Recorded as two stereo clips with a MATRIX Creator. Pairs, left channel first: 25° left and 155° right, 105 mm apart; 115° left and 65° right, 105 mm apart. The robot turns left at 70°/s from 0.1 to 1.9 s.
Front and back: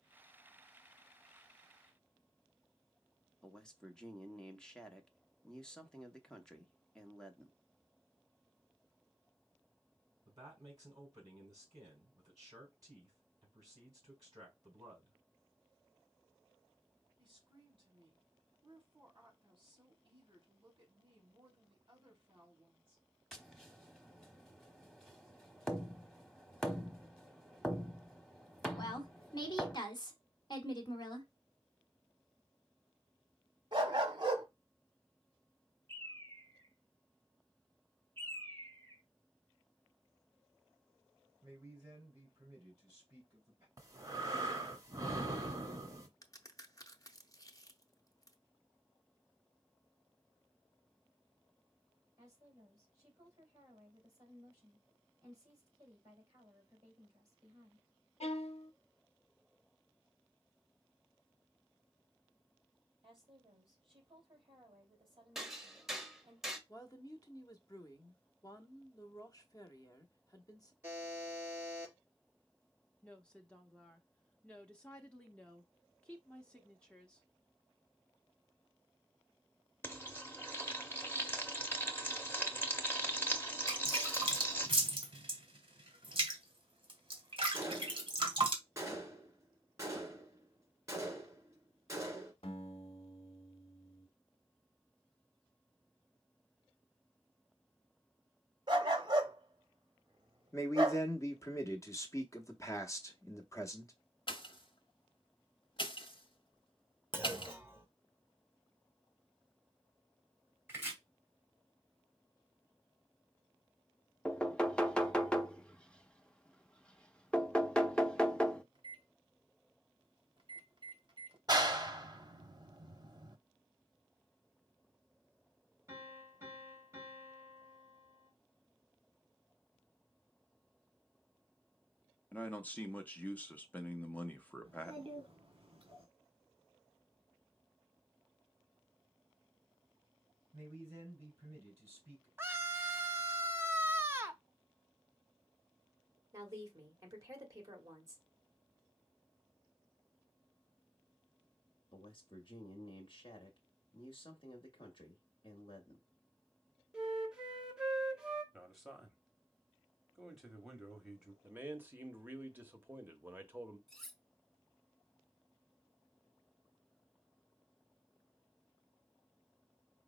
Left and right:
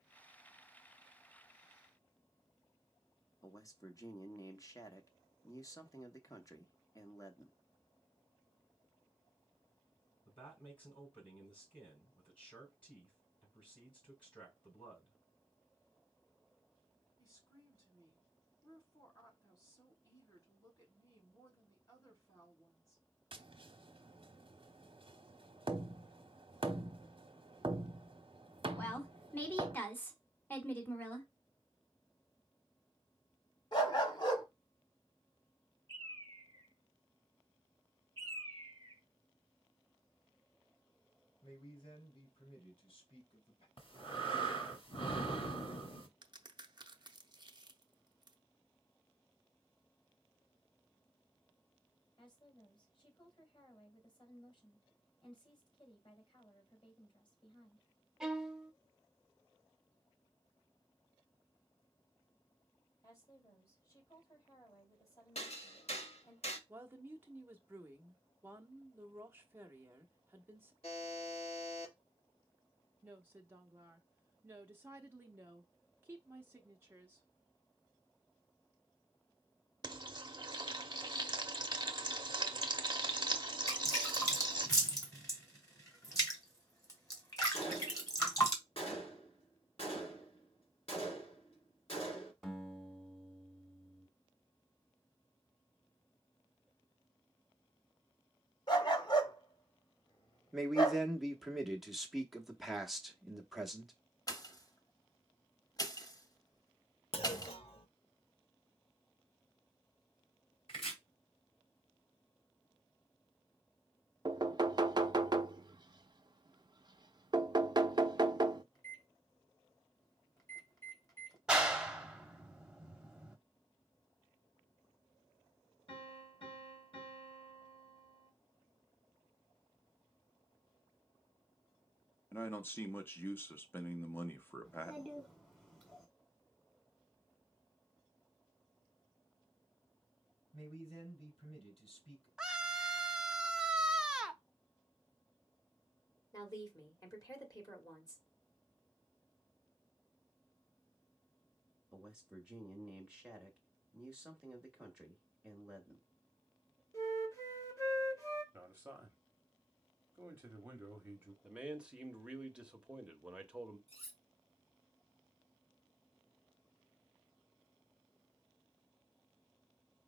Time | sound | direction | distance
3.4 | a man speaking | 100° left | 0.8 m
10.2 | a man speaking | 150° left | 3.5 m
17.2 | a woman speaking | 160° left | 3.5 m
23.3 | tapping | 60° right | 0.9 m
28.8 | a woman speaking | 50° left | 1.5 m
33.7 | a dog barking | 160° left | 1.1 m
35.9 | a bird | 170° left | 2 m
41.4 | a man speaking | 145° left | 3 m
43.8 | breathing | 145° left | 1.2 m
46.2 | a crack | 30° right | 0.6 m
52.2 | a woman speaking | 150° left | 3 m
58.2 | a violin | 20° left | 0.6 m
63.0 | a woman speaking | 165° left | 4 m
65.3 | hammering | 115° left | 0.9 m
66.7 | a woman speaking | 10° right | 0.9 m
70.8 | a buzzer | 135° left | 2.5 m
73.0 | a woman speaking | 40° right | 0.6 m
79.8 | frying | 40° right | 0.9 m
83.7 | dripping | 170° left | 1.5 m
87.5 | a gunshot | 140° left | 2 m
92.4 | a guitar | 25° left | 1.4 m
98.7 | a dog barking | 155° left | 1.0 m
100.5 | a man speaking | 20° left | 0.9 m
104.3 | a pop | 60° left | 0.8 m
107.1 | a clunk | 135° left | 0.9 m
110.7 | chopping | 135° left | 2.5 m
114.2 | knocking | 55° right | 0.5 m
118.7 | a microwave | 165° left | 1.5 m
121.5 | a clap | 145° right | 0.8 m
125.9 | a piano | 140° left | 3.5 m
132.3 | a man speaking | 75° left | 0.7 m
134.6 | a child speaking | 175° right | 1.3 m
140.5 | a man speaking | 145° left | 4 m
142.4 | a scream | 135° right | 0.6 m
146.3 | a woman speaking | 155° left | 1.5 m
151.9 | a man speaking | 10° left | 1.0 m
156.9 | a flute | 125° left | 0.9 m
158.5 | a man speaking | 75° right | 1.2 m
161.4 | a man speaking | 130° right | 0.8 m
163.9 | cutlery clinking | 110° left | 0.8 m